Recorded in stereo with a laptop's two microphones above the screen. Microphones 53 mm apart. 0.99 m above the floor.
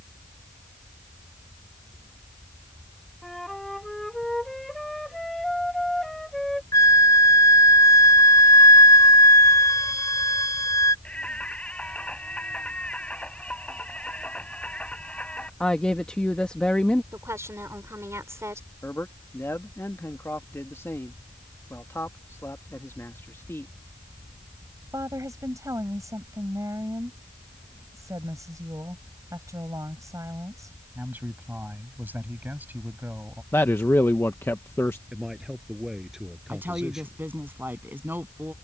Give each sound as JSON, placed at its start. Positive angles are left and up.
{"t": 3.2, "sound": "a flute", "side_deg": 5}
{"t": 6.7, "sound": "a flute", "side_deg": 70}
{"t": 11.1, "sound": "singing", "side_deg": 20}
{"t": 15.6, "sound": "a woman speaking", "side_deg": 15}
{"t": 17.1, "sound": "a woman speaking", "side_deg": -60}
{"t": 18.8, "sound": "a man speaking", "side_deg": 50}
{"t": 24.9, "sound": "a woman speaking", "side_deg": -75}
{"t": 30.9, "sound": "a man speaking", "side_deg": -35}
{"t": 33.5, "sound": "a man speaking", "side_deg": 45}
{"t": 35.1, "sound": "a man speaking", "side_deg": -10}
{"t": 36.5, "sound": "a woman speaking", "side_deg": -35}